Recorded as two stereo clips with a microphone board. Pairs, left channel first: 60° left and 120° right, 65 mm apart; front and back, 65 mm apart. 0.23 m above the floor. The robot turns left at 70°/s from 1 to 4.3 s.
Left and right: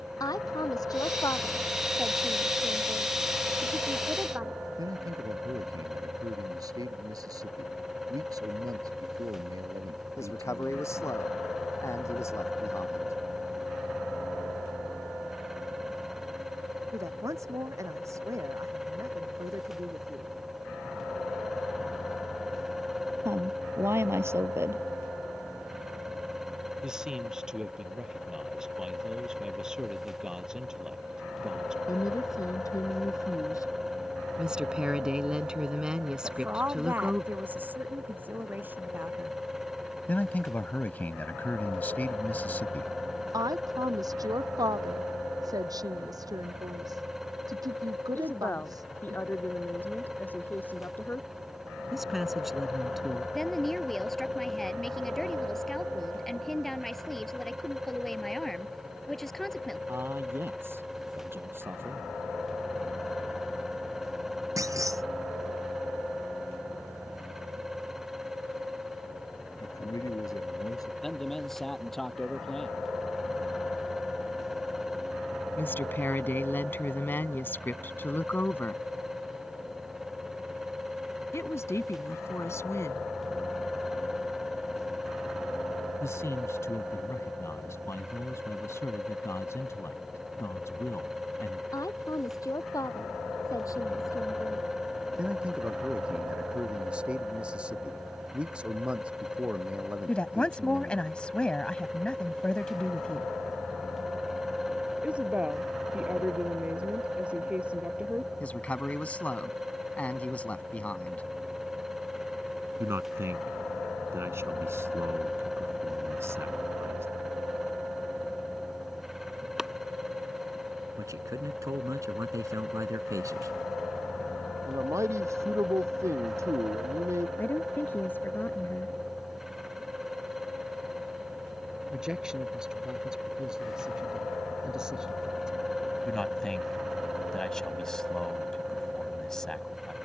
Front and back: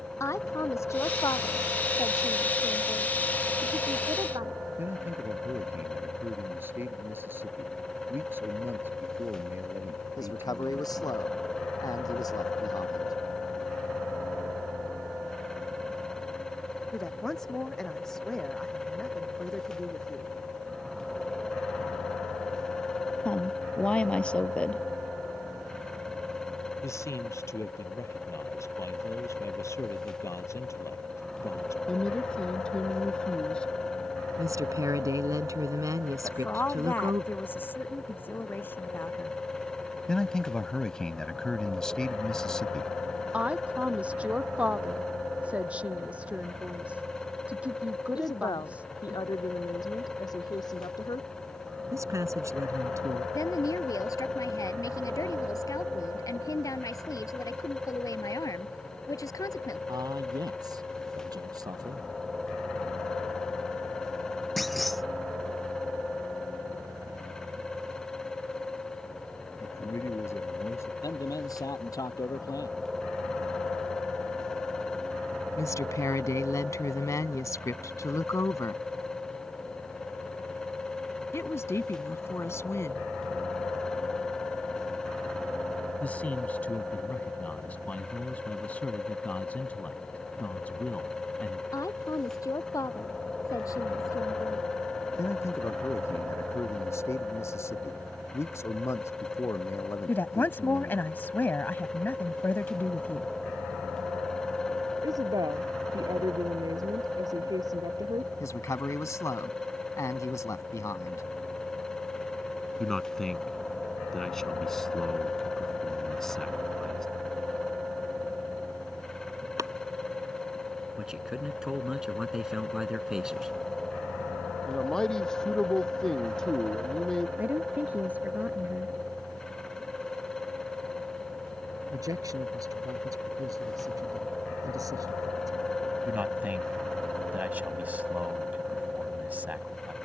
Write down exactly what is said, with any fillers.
I promised your father, said she, painfully, to keep you good advice. Then think of a hurricane that occurred in the state of Mississippi, weeks or months before May eleventh. His recovery was slow, and he was left behind. Do that once more, and I swear I have nothing further to do with you. Come, why am I so good? This seems to have been recognized by those who have asserted that God's intellect, God's permitted failed him and refused. Mister Paraday lent her the manuscript but for all to look that, over. There was a certain exhilaration about her. Then I think of a hurricane that occurred in the state of Mississippi. I promised your father, said she in a stern voice, to keep you good advice, he uttered in amazement as he hastened up to her. This passage led him to... Then the near wheel struck my head, making a dirty little scalp wound, and pinned down my sleeve so that I couldn't pull away my arm, which is consequently... Ah, uh, yes. That was all suffering. The committee was at once... Then the men sat and talked over plans. Mister Paraday lent her the manuscript to look over. It was deep enough for a swim. This seems to have been recognized by those who have asserted that God's intellect, God's will, and... I promised your father, said she in a stern voice. Then I think of a hurricane that occurred in the state of Mississippi, weeks or months before May eleventh. Do that once more, and I swear I have nothing further to do with you. Isabel, he uttered in amazement as he hastened up to her. His recovery was slow, and he was left behind. Do not think that I shall be slow to perform this sacrifice. But you couldn't have told much of what they felt by their faces. And a mighty suitable thing, too, and you may... I don't think he has forgotten her. Rejection of Mister Boffin's proposal is such a day, a decision for the time. Do not think that I shall be slow to perform this sacrifice.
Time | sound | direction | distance
0.2 | a woman speaking | 40° left | ?
4.8 | a man speaking | 125° right | ?
10.2 | a man speaking | 15° left | ?
16.9 | a woman speaking | 85° right | ?
23.2 | a woman speaking | 75° right | ?
26.8 | a man speaking | 40° right | ?
31.9 | a woman speaking | 75° left | ?
34.4 | a woman speaking | 165° left | ?
36.2 | a woman speaking | 60° right | ?
40.1 | a man speaking | 65° left | ?
43.3 | a woman speaking | 110° right | ?
48.1 | a woman speaking | straight ahead | ?
51.9 | a man speaking | 150° left | ?
53.3 | a woman speaking | 25° right | ?
59.9 | a man speaking | 175° right | ?
64.6 | a clunk | 90° right | ?
69.6 | a man speaking | 40° left | ?
71.0 | a man speaking | 25° right | ?
75.6 | a woman speaking | 10° left | ?
81.3 | a woman speaking | 30° left | ?
86.0 | a man speaking | 60° left | ?
91.7 | a woman speaking | 30° left | ?
95.2 | a man speaking | 50° right | ?
100.1 | a woman speaking | straight ahead | ?
105.0 | a woman speaking | 170° left | ?
108.4 | a man speaking | 5° right | ?
112.8 | a man speaking | 85° right | ?
119.6 | chopping | 155° left | ?
121.0 | a man speaking | 100° right | ?
124.7 | a man speaking | 80° right | ?
127.4 | a woman speaking | 115° left | ?
131.9 | a man speaking | 160° left | ?
136.1 | a man speaking | 135° left | ?